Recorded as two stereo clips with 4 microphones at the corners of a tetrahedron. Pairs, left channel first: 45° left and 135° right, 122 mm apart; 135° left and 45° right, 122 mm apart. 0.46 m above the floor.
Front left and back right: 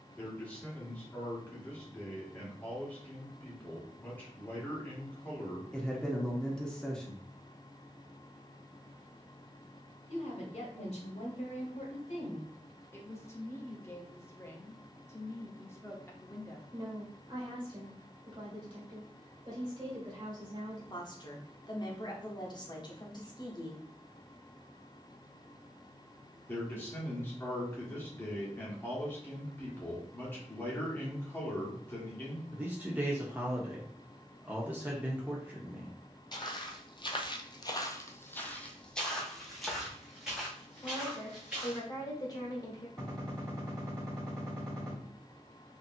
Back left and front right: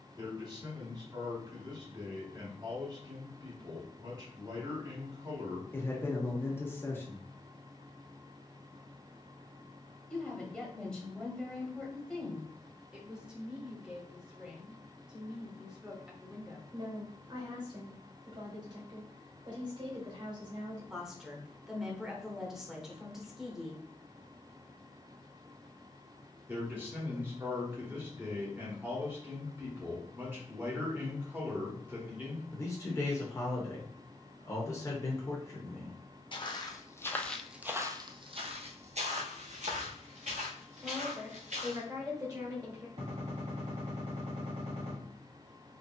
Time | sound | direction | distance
0.2 | a man speaking | 25° right | 1.7 m
5.7 | a man speaking | 120° left | 1.0 m
10.1 | a woman speaking | 45° left | 1.1 m
12.9 | a woman speaking | 25° left | 0.8 m
16.7 | a woman speaking | 75° right | 1.7 m
20.9 | a woman speaking | 40° left | 1.0 m
26.5 | a man speaking | straight ahead | 1.5 m
32.5 | a man speaking | 160° left | 0.8 m
36.3 | footsteps | 95° left | 0.9 m
40.8 | a woman speaking | straight ahead | 1.6 m
43.0 | a gunshot | 40° right | 2.5 m